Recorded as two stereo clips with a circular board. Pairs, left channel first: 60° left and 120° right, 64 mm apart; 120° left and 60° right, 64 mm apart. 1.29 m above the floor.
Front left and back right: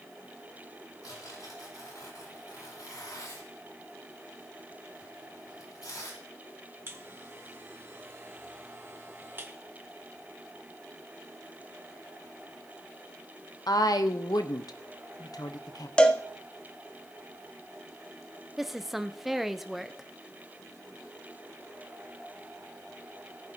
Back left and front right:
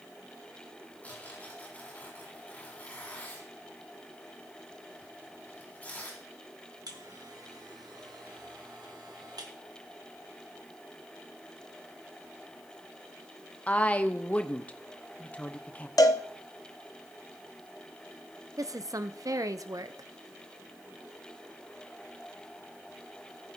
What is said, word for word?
I wouldn't, retorted the captain. This is some fairy's work.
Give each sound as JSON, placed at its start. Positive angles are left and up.
{"t": 1.0, "sound": "tearing paper", "azimuth_deg": 55, "distance_m": 4.0}
{"t": 6.9, "sound": "a buzzer", "azimuth_deg": -65, "distance_m": 1.4}
{"t": 13.7, "sound": "a woman speaking", "azimuth_deg": 55, "distance_m": 0.8}
{"t": 16.0, "sound": "a cowbell", "azimuth_deg": 135, "distance_m": 0.7}
{"t": 18.6, "sound": "a woman speaking", "azimuth_deg": -35, "distance_m": 0.6}